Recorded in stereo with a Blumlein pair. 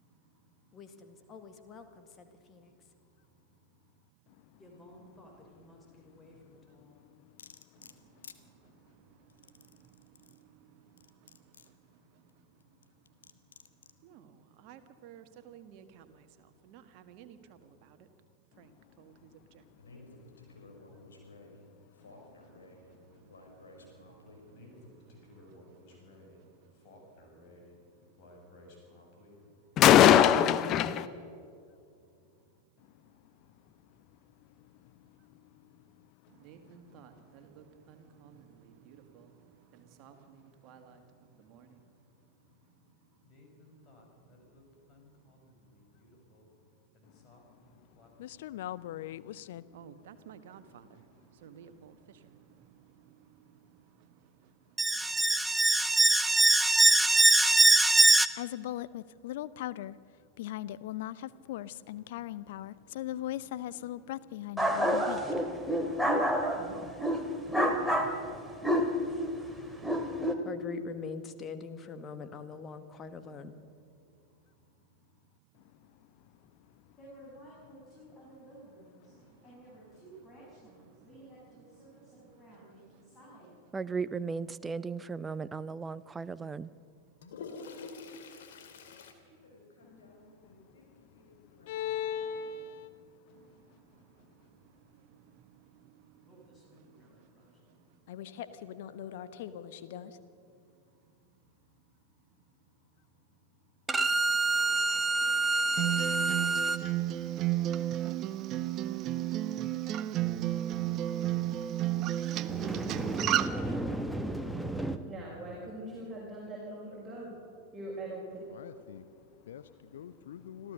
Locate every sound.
0.7 s a woman speaking: 25° left, 1.9 m
4.6 s a woman speaking: 15° left, 5.5 m
7.4 s cutlery clinking: 65° left, 1.1 m
14.0 s a woman speaking: 45° right, 1.6 m
19.8 s a man speaking: 70° left, 6 m
24.5 s a man speaking: 45° left, 7.5 m
29.8 s a door slam: 35° left, 0.7 m
36.4 s a man speaking: 40° right, 2.5 m
43.2 s a man speaking: 35° left, 5.5 m
48.2 s a woman speaking: 55° left, 0.6 m
49.7 s a man speaking: 55° right, 1.3 m
54.8 s an alarm: 5° right, 0.7 m
58.4 s a woman speaking: 55° left, 0.6 m
64.6 s a dog barking: straight ahead, 1.9 m
70.5 s a woman speaking: 25° left, 1.4 m
77.0 s a woman speaking: 25° left, 7.5 m
83.7 s a woman speaking: 15° right, 0.6 m
87.2 s a toilet flushing: 55° left, 2 m
89.2 s a woman speaking: 65° left, 7.5 m
91.7 s a violin: 50° left, 1.1 m
96.3 s a man speaking: 20° left, 8.5 m
98.1 s a woman speaking: 50° left, 1.2 m
103.9 s a violin: 15° right, 0.7 m
105.8 s a guitar: 35° right, 0.6 m
112.5 s a sliding door: straight ahead, 1.1 m
115.1 s a woman speaking: 10° right, 5.5 m
118.5 s a man speaking: 60° left, 0.6 m